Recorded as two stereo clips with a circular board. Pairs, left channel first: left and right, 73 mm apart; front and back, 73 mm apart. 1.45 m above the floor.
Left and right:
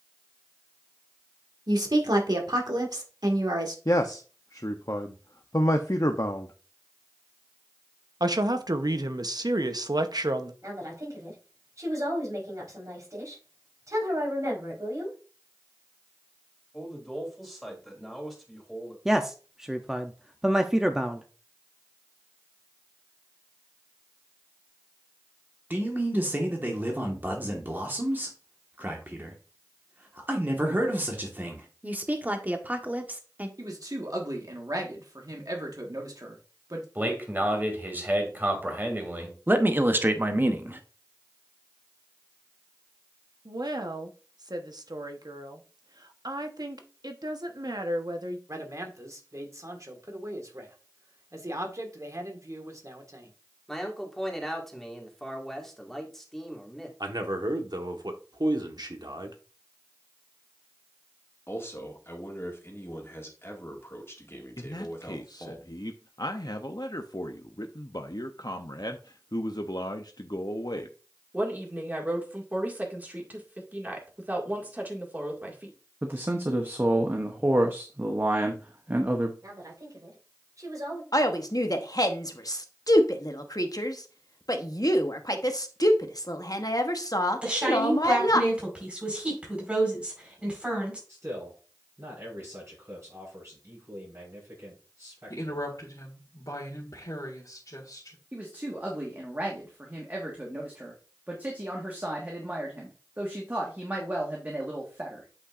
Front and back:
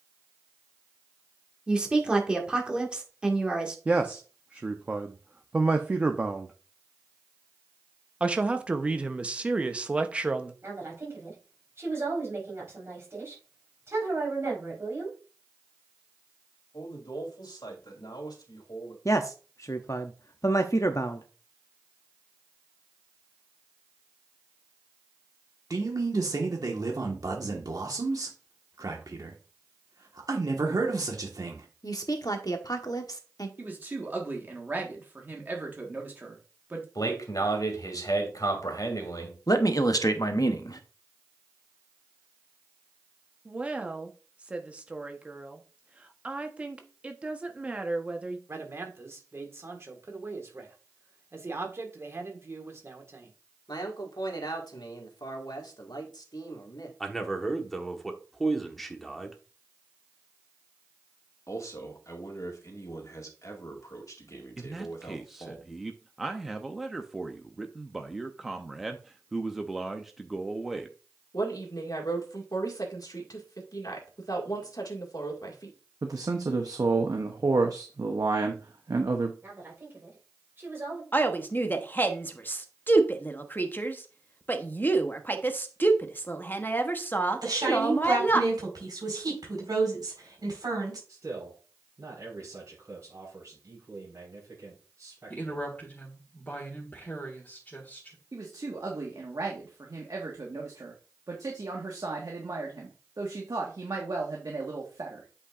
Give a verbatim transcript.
You speak like the apocalypse, and you are as. Yes, she replied, but my feet are bound. I shall have to read him a serious lecture on the. Now that I think of it, she was always making up some nice dish. Tell her I remember it, will you? Oh, the doleful sight that now is to behold. Yes, she replied, but my feet are bound. Do you mean to say that they live on buds and blossoms? Cried Peter. I never heard of such a thing. You speak like the apocalypse, and... He was too ugly and ragged for him ever to have noticed her, but... Blake nodded his head comprehendingly. Let me illustrate my meaning. Well, said the story girl, I think it doesn't matter whether... Rhadamanthus bade Sancho put away his wrath, as the object they had in view was now attained. My uncle pointed out to me in the far west a light steam or mist. I never heard, though, of what poison she died. Also, I wonder if anyone has ever approached a gaming table in that without case, fall. Said he, I have a letter for you, written by your comrade, who was obliged to go away. One evening I rode from forty-second Street to fifty-ninth, without once touching the floor with my feet. But the sensitive soul and the horse, the lion, and other... Now that I think of it, she was always... I always knew that hens were stupid little creatures, but you are quite the stupidest little hen I ever saw. The shining black mantelpiece was heaped with roses and ferns. Still, not every such eclipse offers an equally magnificent spectacle. He interrupted him by an imperious gesture. He was too ugly and ragged for him ever to have noticed her, but Titty on her side had admired him, though she thought he might well have been a little fatter.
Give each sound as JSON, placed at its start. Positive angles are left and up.
{"t": 1.7, "sound": "a woman speaking", "azimuth_deg": -105, "distance_m": 1.7}
{"t": 3.9, "sound": "a man speaking", "azimuth_deg": 115, "distance_m": 0.6}
{"t": 8.2, "sound": "a woman speaking", "azimuth_deg": -105, "distance_m": 0.7}
{"t": 10.6, "sound": "a woman speaking", "azimuth_deg": -130, "distance_m": 4.0}
{"t": 16.7, "sound": "a man speaking", "azimuth_deg": 0, "distance_m": 3.0}
{"t": 19.1, "sound": "a man speaking", "azimuth_deg": -10, "distance_m": 0.5}
{"t": 25.7, "sound": "a man speaking", "azimuth_deg": -150, "distance_m": 1.4}
{"t": 31.8, "sound": "a woman speaking", "azimuth_deg": -25, "distance_m": 1.2}
{"t": 33.6, "sound": "a man speaking", "azimuth_deg": -120, "distance_m": 1.4}
{"t": 37.0, "sound": "a man speaking", "azimuth_deg": -25, "distance_m": 2.5}
{"t": 39.5, "sound": "a man speaking", "azimuth_deg": -30, "distance_m": 0.8}
{"t": 43.5, "sound": "a woman speaking", "azimuth_deg": -105, "distance_m": 1.0}
{"t": 48.5, "sound": "a man speaking", "azimuth_deg": -130, "distance_m": 1.6}
{"t": 53.7, "sound": "a man speaking", "azimuth_deg": 5, "distance_m": 1.8}
{"t": 57.0, "sound": "a man speaking", "azimuth_deg": -85, "distance_m": 1.2}
{"t": 61.5, "sound": "a man speaking", "azimuth_deg": 40, "distance_m": 1.9}
{"t": 64.6, "sound": "a man speaking", "azimuth_deg": 95, "distance_m": 0.6}
{"t": 71.3, "sound": "a woman speaking", "azimuth_deg": -25, "distance_m": 1.9}
{"t": 76.0, "sound": "a man speaking", "azimuth_deg": -150, "distance_m": 0.7}
{"t": 79.4, "sound": "a woman speaking", "azimuth_deg": -125, "distance_m": 4.0}
{"t": 81.1, "sound": "a woman speaking", "azimuth_deg": 60, "distance_m": 0.9}
{"t": 87.4, "sound": "a woman speaking", "azimuth_deg": -160, "distance_m": 4.5}
{"t": 91.1, "sound": "a man speaking", "azimuth_deg": -135, "distance_m": 5.0}
{"t": 95.3, "sound": "a woman speaking", "azimuth_deg": 70, "distance_m": 1.8}
{"t": 98.3, "sound": "a man speaking", "azimuth_deg": -150, "distance_m": 1.4}